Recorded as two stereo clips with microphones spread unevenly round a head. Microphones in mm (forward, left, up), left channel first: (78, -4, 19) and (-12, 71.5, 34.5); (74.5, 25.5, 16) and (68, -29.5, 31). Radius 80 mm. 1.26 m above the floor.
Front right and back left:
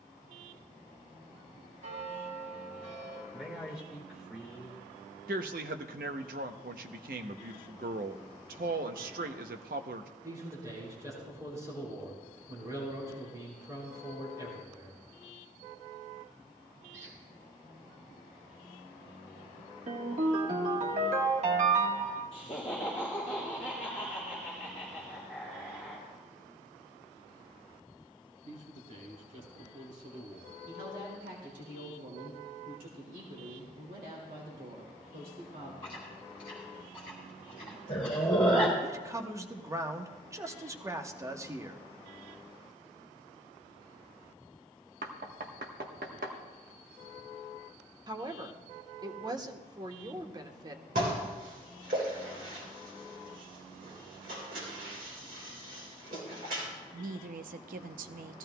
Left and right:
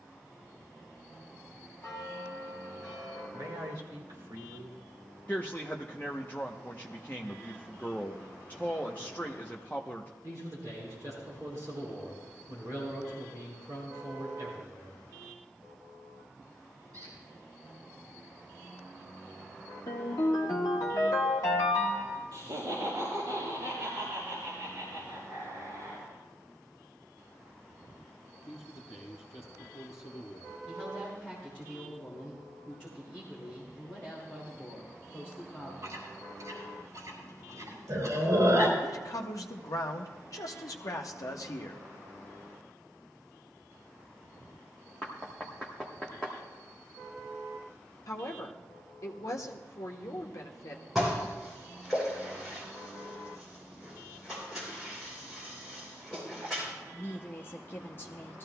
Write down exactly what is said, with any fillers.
May I speak freely? Scarcely had the canary drunk when she became a beautiful girl, tall and straight as a poplar. These were the days just before the Civil War, when railroads were being thrown forward everywhere. These were the days just before the Civil War. He held out a package to the old woman, who took it eagerly and went out by the door, closely followed. It covers the ground just as grass does here. However, it wasn't for your benefit. Neither is it given to me to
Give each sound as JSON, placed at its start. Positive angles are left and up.
{"t": 0.9, "sound": "a bell", "azimuth_deg": 125, "distance_m": 3.0}
{"t": 3.3, "sound": "a man speaking", "azimuth_deg": -130, "distance_m": 1.5}
{"t": 5.3, "sound": "a man speaking", "azimuth_deg": 165, "distance_m": 0.6}
{"t": 10.2, "sound": "a man speaking", "azimuth_deg": -150, "distance_m": 4.0}
{"t": 16.9, "sound": "a squeak", "azimuth_deg": -140, "distance_m": 6.5}
{"t": 19.9, "sound": "a ringtone", "azimuth_deg": 115, "distance_m": 1.5}
{"t": 22.3, "sound": "laughter", "azimuth_deg": -125, "distance_m": 4.0}
{"t": 28.4, "sound": "a man speaking", "azimuth_deg": 125, "distance_m": 3.5}
{"t": 30.7, "sound": "a woman speaking", "azimuth_deg": 165, "distance_m": 2.5}
{"t": 35.8, "sound": "chewing", "azimuth_deg": -100, "distance_m": 3.0}
{"t": 38.8, "sound": "a man speaking", "azimuth_deg": 75, "distance_m": 1.0}
{"t": 45.0, "sound": "knocking", "azimuth_deg": 165, "distance_m": 1.1}
{"t": 48.1, "sound": "a woman speaking", "azimuth_deg": 85, "distance_m": 1.1}
{"t": 51.0, "sound": "dishes clattering", "azimuth_deg": 170, "distance_m": 3.0}
{"t": 56.9, "sound": "a woman speaking", "azimuth_deg": 145, "distance_m": 0.5}